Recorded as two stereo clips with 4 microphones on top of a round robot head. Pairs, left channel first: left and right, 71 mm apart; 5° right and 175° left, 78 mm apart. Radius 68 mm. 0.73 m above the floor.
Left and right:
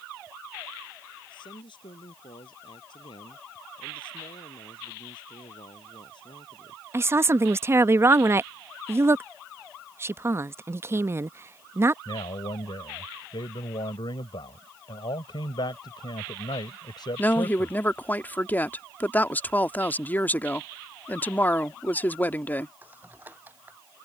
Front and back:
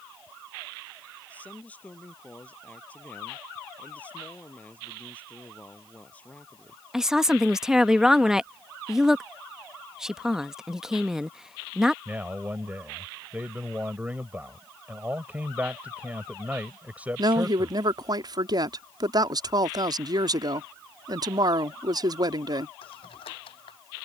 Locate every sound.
1.3 s a man speaking: 65° left
6.9 s a woman speaking: 105° right
12.1 s a man speaking: 105° left
17.2 s a woman speaking: 150° left
22.8 s typing on a keyboard: 20° right